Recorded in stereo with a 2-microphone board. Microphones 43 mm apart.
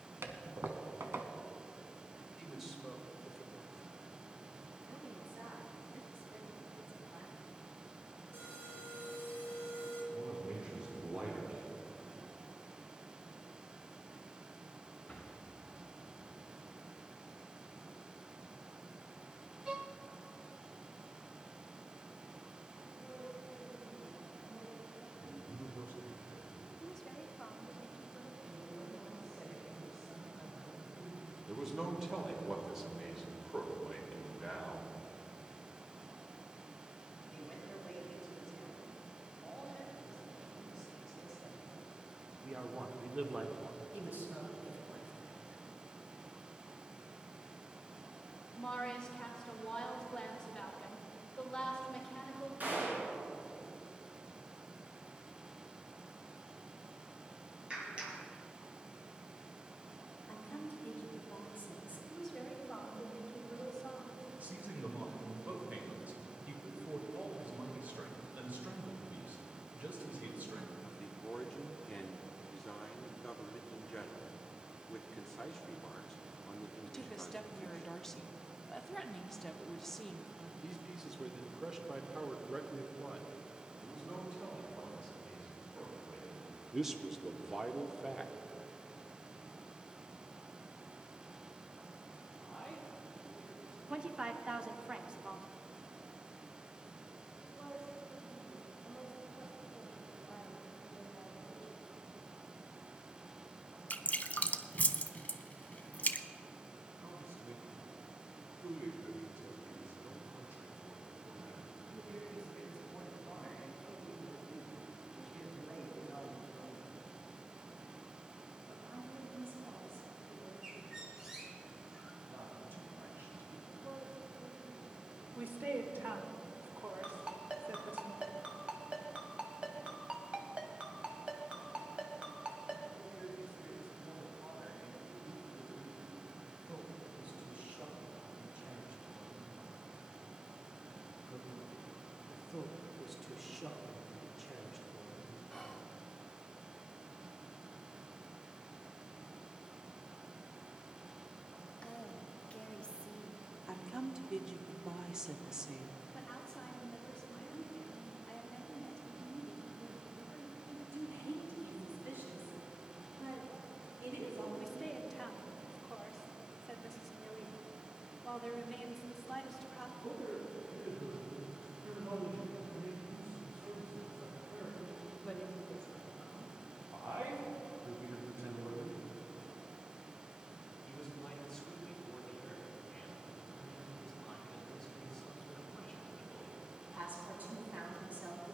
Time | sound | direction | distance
0.2 | a toilet flushing | 70° right (ahead or behind) | 0.9 m
2.4 | a man speaking | 5° right (ahead or behind) | 2.0 m
4.8 | a woman speaking | 65° right (ahead or behind) | 4 m
8.3 | an alarm | 85° right | 3.5 m
10.1 | a man speaking | 30° right (ahead or behind) | 1.5 m
15.1 | an explosion | 25° left (ahead or behind) | 1.6 m
19.6 | a violin | 20° right (ahead or behind) | 0.7 m
22.8 | a woman speaking | 15° right (ahead or behind) | 3.5 m
25.2 | a man speaking | 60° right (ahead or behind) | 1.9 m
26.8 | a woman speaking | 10° left (ahead or behind) | 0.9 m
28.4 | a woman speaking | 5° left (ahead or behind) | 3 m
31.5 | a man speaking | 10° right (ahead or behind) | 1.9 m
37.2 | a man speaking | 15° right (ahead or behind) | 5 m
42.4 | a man speaking | 25° right (ahead or behind) | 1.2 m
43.9 | a man speaking | 50° right (ahead or behind) | 4 m
48.6 | a woman speaking | 20° left (ahead or behind) | 1.2 m
52.6 | a gunshot | 45° right (ahead or behind) | 3 m
57.7 | a clap | 25° right (ahead or behind) | 2.5 m
60.3 | a woman speaking | 40° left (ahead or behind) | 1.6 m
62.1 | a woman speaking | 5° left (ahead or behind) | 2.5 m
64.4 | a man speaking | 45° right (ahead or behind) | 2 m
70.8 | a man speaking | 10° left (ahead or behind) | 0.7 m
76.9 | a woman speaking | 10° left (ahead or behind) | 0.7 m
80.6 | a man speaking | 10° right (ahead or behind) | 0.9 m
83.8 | a man speaking | 15° right (ahead or behind) | 5 m
86.7 | a man speaking | 10° right (ahead or behind) | 0.8 m
92.4 | a man speaking | 10° right (ahead or behind) | 2.5 m
93.9 | a woman speaking | 20° right (ahead or behind) | 0.7 m
97.4 | a woman speaking | 10° right (ahead or behind) | 1.9 m
103.9 | dripping | 40° left (ahead or behind) | 0.5 m
107.0 | a man speaking | 70° right (ahead or behind) | 3.5 m
111.9 | a man speaking | 15° right (ahead or behind) | 3.5 m
118.7 | a woman speaking | 70° right (ahead or behind) | 3.5 m
120.6 | a bird | 15° right (ahead or behind) | 1.7 m
122.2 | a man speaking | 65° right (ahead or behind) | 3.5 m
123.7 | a woman speaking | 50° right (ahead or behind) | 1.7 m
125.3 | a woman speaking | 55° right (ahead or behind) | 1.2 m
127.0 | a ringtone | 25° right (ahead or behind) | 1.3 m
132.9 | a man speaking | 70° right (ahead or behind) | 2.5 m
136.5 | a man speaking | 30° right (ahead or behind) | 3 m
142.3 | a man speaking | centre (ahead or behind) | 1.0 m
145.5 | whispering | 10° left (ahead or behind) | 0.8 m
151.8 | a woman speaking | 30° left (ahead or behind) | 0.8 m
153.7 | a woman speaking | 15° right (ahead or behind) | 0.8 m
156.1 | a woman speaking | 25° left (ahead or behind) | 1.4 m
160.7 | a woman speaking | 60° right (ahead or behind) | 4.5 m
164.6 | a woman speaking | centre (ahead or behind) | 1.2 m
170.0 | a man speaking | 75° right (ahead or behind) | 3.5 m
175.2 | a woman speaking | 20° left (ahead or behind) | 1.2 m
176.9 | a man speaking | 70° right (ahead or behind) | 3 m
180.8 | a man speaking | 10° left (ahead or behind) | 4.5 m
186.9 | a woman speaking | 45° right (ahead or behind) | 4.5 m